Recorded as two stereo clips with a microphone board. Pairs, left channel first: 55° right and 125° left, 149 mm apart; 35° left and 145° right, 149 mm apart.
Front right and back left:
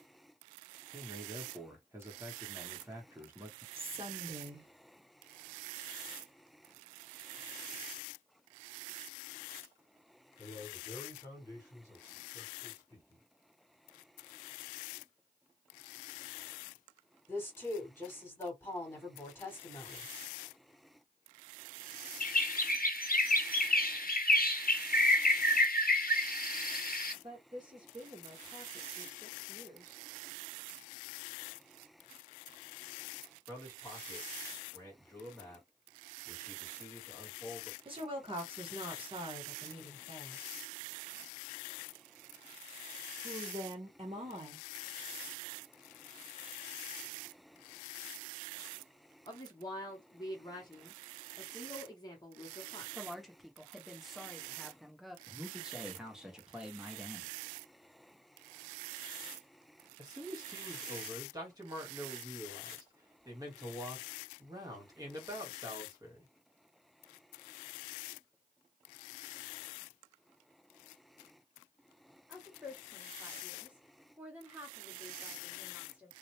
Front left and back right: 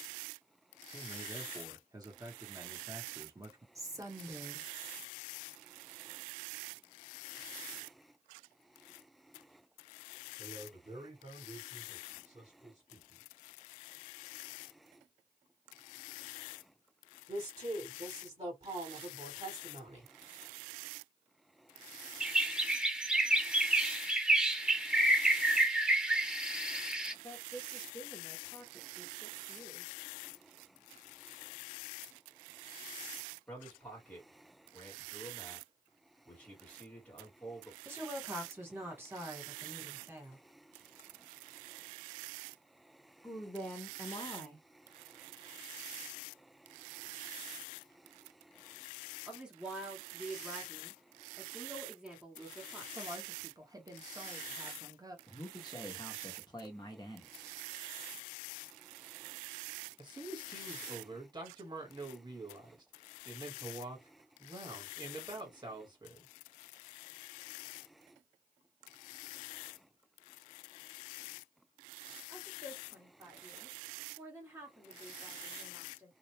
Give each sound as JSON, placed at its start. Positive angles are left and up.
{"t": 0.9, "sound": "a man speaking", "azimuth_deg": 180, "distance_m": 0.9}
{"t": 3.8, "sound": "a woman speaking", "azimuth_deg": 155, "distance_m": 0.9}
{"t": 10.4, "sound": "a man speaking", "azimuth_deg": -115, "distance_m": 1.9}
{"t": 17.3, "sound": "a woman speaking", "azimuth_deg": -120, "distance_m": 1.9}
{"t": 22.2, "sound": "a bird", "azimuth_deg": -60, "distance_m": 0.6}
{"t": 27.2, "sound": "a woman speaking", "azimuth_deg": 85, "distance_m": 1.0}
{"t": 33.5, "sound": "a man speaking", "azimuth_deg": -25, "distance_m": 1.4}
{"t": 37.9, "sound": "a woman speaking", "azimuth_deg": 150, "distance_m": 1.2}
{"t": 43.2, "sound": "a woman speaking", "azimuth_deg": 110, "distance_m": 0.9}
{"t": 49.3, "sound": "a woman speaking", "azimuth_deg": -70, "distance_m": 0.8}
{"t": 53.0, "sound": "a woman speaking", "azimuth_deg": -145, "distance_m": 0.7}
{"t": 55.3, "sound": "a man speaking", "azimuth_deg": 45, "distance_m": 0.8}
{"t": 60.0, "sound": "a man speaking", "azimuth_deg": 175, "distance_m": 1.4}
{"t": 72.3, "sound": "a woman speaking", "azimuth_deg": -175, "distance_m": 1.3}